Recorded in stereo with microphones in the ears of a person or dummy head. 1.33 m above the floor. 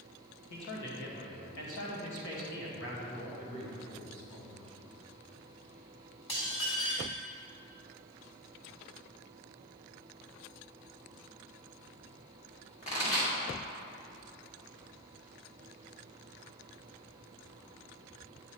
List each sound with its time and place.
0.5 s a man speaking: 65° left (ahead or behind), 1.9 m
3.4 s a man speaking: 25° left (ahead or behind), 2.5 m
6.3 s dishes clattering: 35° left (ahead or behind), 2 m
12.8 s a pop: 40° left (ahead or behind), 2 m